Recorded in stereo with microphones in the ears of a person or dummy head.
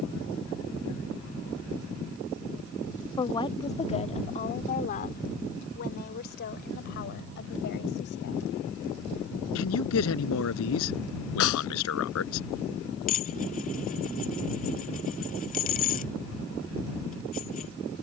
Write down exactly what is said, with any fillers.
For what was the good of all their love when they were still in the power of the fairy Soussio? "Can you get any more of these?" went on Mister Roberts.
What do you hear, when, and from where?
3.2 s a woman speaking: 15° left (ahead or behind); by 8.4 s 55° left (ahead or behind)
9.6 s a man speaking: 80° left
11.4 s a snare drum: 70° left (ahead or behind)
13.1 s dishes clattering: 40° left (ahead or behind)